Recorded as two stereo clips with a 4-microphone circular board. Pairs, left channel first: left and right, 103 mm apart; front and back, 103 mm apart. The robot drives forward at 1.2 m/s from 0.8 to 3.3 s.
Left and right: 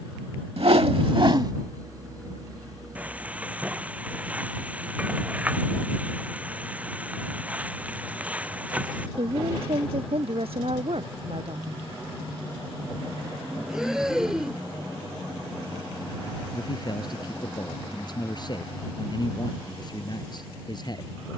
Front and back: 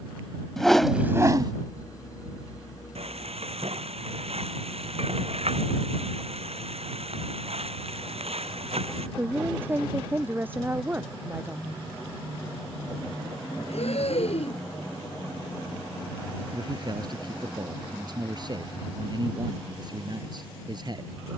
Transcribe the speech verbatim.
So you intend to hinder us in our work, my daughter? If he fails to keep the bowl and its mother safe from any one of the three knights, his head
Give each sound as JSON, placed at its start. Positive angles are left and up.
{"t": 0.6, "sound": "a whoosh", "azimuth_deg": -85}
{"t": 3.0, "sound": "frying", "azimuth_deg": -165}
{"t": 9.2, "sound": "a woman speaking", "azimuth_deg": -110}
{"t": 13.7, "sound": "breathing", "azimuth_deg": -5}
{"t": 16.5, "sound": "a man speaking", "azimuth_deg": 135}